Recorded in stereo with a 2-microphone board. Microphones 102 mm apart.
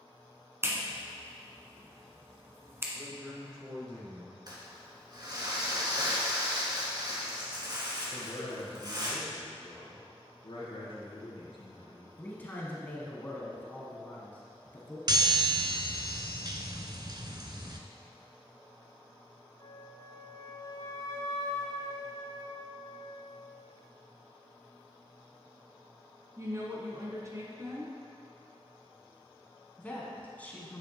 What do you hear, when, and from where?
0.6 s a clap: 25° right (ahead or behind), 1.0 m
2.9 s a man speaking: 45° right (ahead or behind), 2.5 m
4.5 s crumpling: 40° right (ahead or behind), 1.9 m
8.1 s a man speaking: 60° left (ahead or behind), 2.5 m
12.2 s a man speaking: 20° left (ahead or behind), 1.2 m
15.1 s a chime: 45° right (ahead or behind), 0.6 m
19.6 s a flute: 40° left (ahead or behind), 1.0 m
26.4 s a woman speaking: 30° right (ahead or behind), 1.4 m
29.8 s a woman speaking: 15° left (ahead or behind), 1.2 m